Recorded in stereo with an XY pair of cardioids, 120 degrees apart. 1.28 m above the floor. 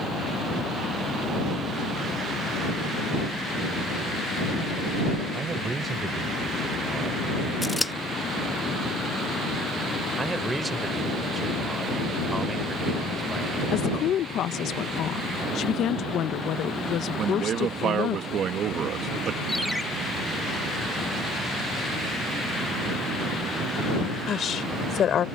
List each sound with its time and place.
5.3 s a man speaking: 25° right
7.6 s scissors: 5° left
10.2 s a man speaking: 15° right
13.7 s a woman speaking: 60° left
17.2 s a man speaking: 55° right
19.5 s a ringtone: 5° left
24.3 s a woman speaking: 50° left